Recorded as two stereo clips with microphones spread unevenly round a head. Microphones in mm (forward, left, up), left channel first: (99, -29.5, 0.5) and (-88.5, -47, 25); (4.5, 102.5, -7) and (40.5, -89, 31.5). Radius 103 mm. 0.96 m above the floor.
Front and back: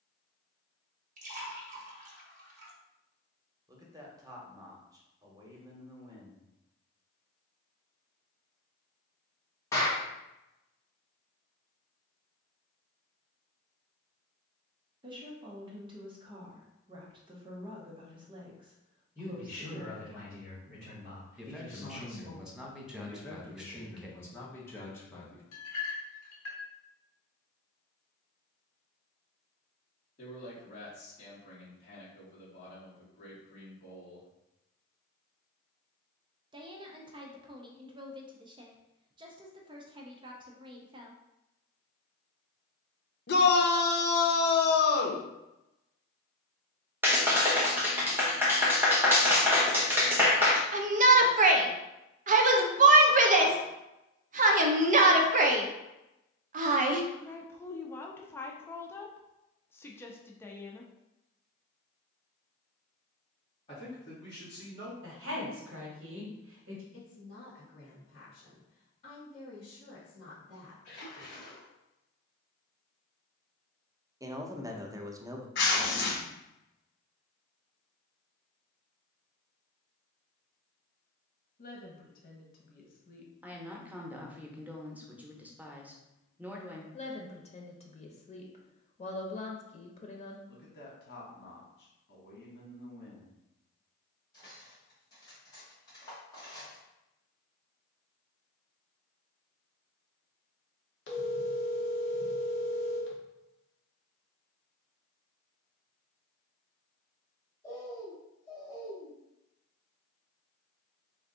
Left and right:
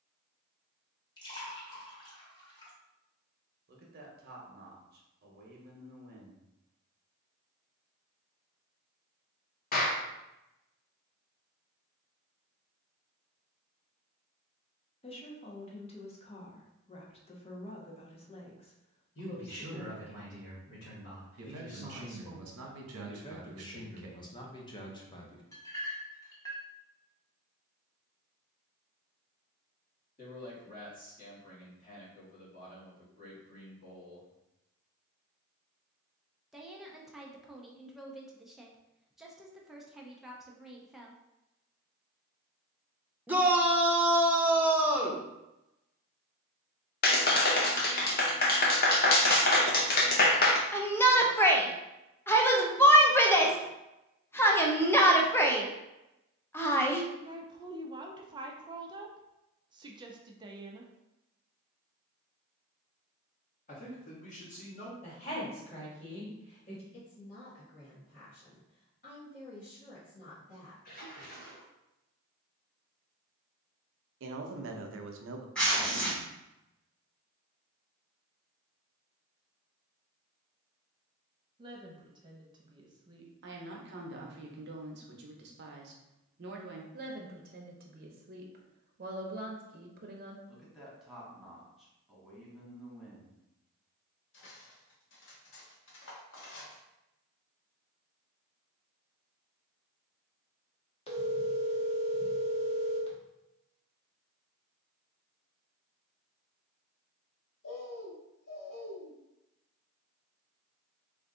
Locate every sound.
1.2 s a splash: 175° left, 0.8 m
3.7 s a man speaking: 105° right, 1.0 m
9.7 s a clap: 75° left, 1.1 m
15.0 s a woman speaking: 125° left, 0.8 m
19.1 s a man speaking: 95° left, 1.6 m
21.4 s a man speaking: 85° right, 1.0 m
23.1 s a man speaking: 65° left, 0.9 m
25.5 s a clink: 25° left, 1.0 m
30.2 s a man speaking: 60° left, 1.9 m
36.5 s a woman speaking: 160° left, 0.6 m
43.3 s a shout: 5° left, 0.8 m
47.0 s a clap: 105° left, 0.7 m
50.7 s a shout: 155° left, 0.5 m
57.2 s a woman speaking: 20° right, 0.5 m
63.7 s a man speaking: 65° left, 1.9 m
65.0 s a woman speaking: 155° left, 1.3 m
66.9 s a woman speaking: 65° left, 1.6 m
70.8 s a splash: 60° left, 1.8 m
74.2 s a man speaking: 100° right, 0.6 m
75.5 s tearing paper: 10° left, 1.2 m
81.6 s a woman speaking: 10° right, 1.0 m
83.4 s a woman speaking: 90° right, 0.9 m
86.9 s a woman speaking: 35° right, 0.8 m
90.5 s a man speaking: 15° left, 1.5 m
94.3 s cutlery clinking: 80° left, 1.0 m
101.1 s a phone ringing: 40° left, 1.1 m
107.6 s a bird: 85° left, 1.5 m